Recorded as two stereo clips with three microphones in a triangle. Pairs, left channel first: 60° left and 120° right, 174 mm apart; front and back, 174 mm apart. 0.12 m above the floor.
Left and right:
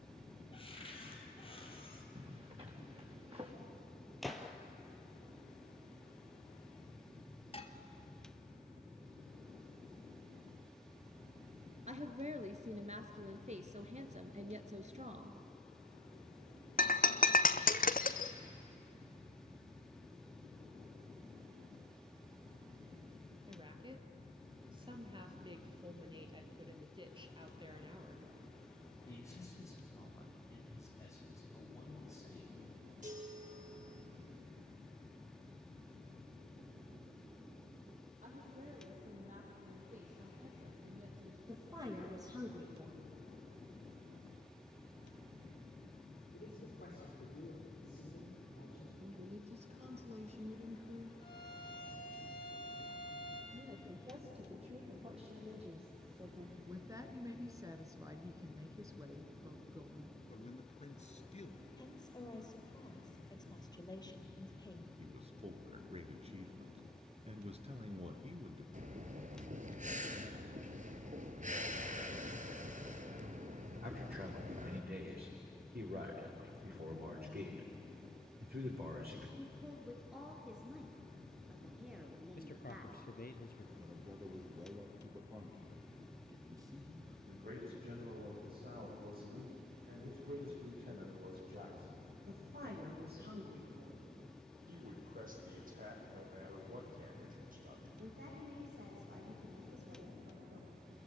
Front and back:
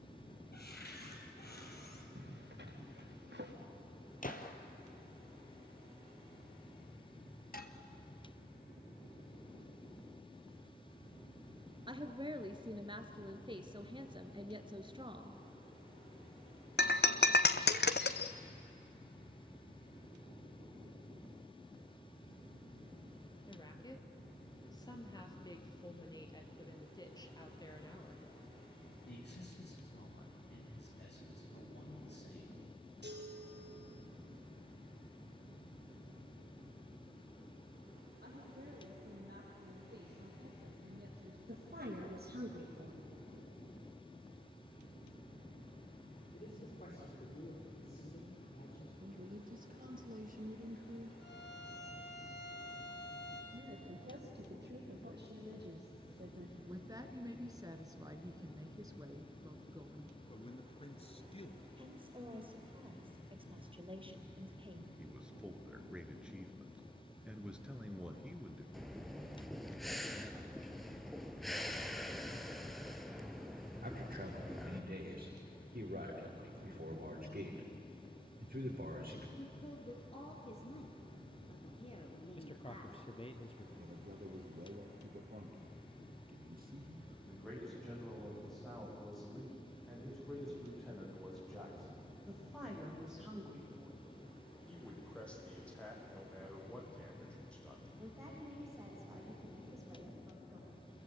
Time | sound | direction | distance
0.5 | a cupboard door | 5° left | 3.5 m
2.1 | a zipper | 175° right | 5 m
4.2 | a gunshot | 30° right | 1.8 m
7.5 | dishes clattering | 10° left | 1.5 m
11.9 | a woman speaking | 135° right | 1.5 m
16.8 | breaking glass | 20° left | 1.0 m
23.5 | a woman speaking | 65° right | 2.5 m
29.1 | a man speaking | 15° right | 6.5 m
33.0 | a chime | 165° right | 6.5 m
38.2 | a woman speaking | 160° right | 5.5 m
41.5 | a woman speaking | 175° left | 3.5 m
46.3 | a man speaking | 40° left | 7 m
49.0 | a woman speaking | 160° right | 3 m
51.2 | a violin | 5° right | 6 m
53.5 | a woman speaking | 175° right | 4 m
56.7 | a woman speaking | 155° right | 1.8 m
60.3 | a man speaking | 35° left | 1.5 m
61.8 | a woman speaking | 125° left | 3 m
65.0 | a man speaking | 100° right | 1.8 m
68.7 | breathing | 90° right | 1.3 m
73.8 | a man speaking | 145° right | 6.5 m
79.4 | a woman speaking | 35° right | 1.8 m
82.3 | a man speaking | 55° left | 2 m
83.8 | a man speaking | 175° left | 2.5 m
87.2 | a man speaking | 90° right | 9 m
92.3 | a woman speaking | 95° right | 7 m
94.7 | a man speaking | 85° right | 5.5 m
98.0 | a woman speaking | 105° right | 7.5 m